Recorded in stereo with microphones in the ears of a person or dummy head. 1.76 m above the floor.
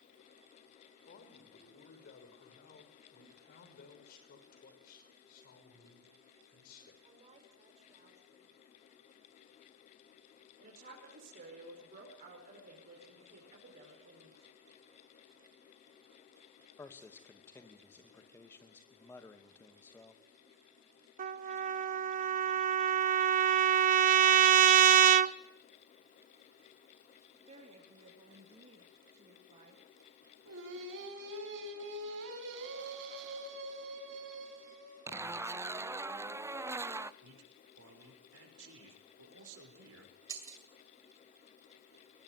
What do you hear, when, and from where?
1.1 s a man speaking: 55° left (ahead or behind), 5.5 m
7.0 s a woman speaking: 35° right (ahead or behind), 7 m
10.6 s a woman speaking: 50° right (ahead or behind), 5.5 m
16.8 s a man speaking: 15° left (ahead or behind), 2 m
21.2 s a trumpet: 45° right (ahead or behind), 0.7 m
27.5 s a woman speaking: 35° right (ahead or behind), 3.5 m
30.4 s singing: 70° right (ahead or behind), 4.5 m
35.1 s a zipper: 15° right (ahead or behind), 0.7 m
37.2 s a man speaking: 80° right, 6.5 m
40.3 s breaking glass: 20° right (ahead or behind), 2.5 m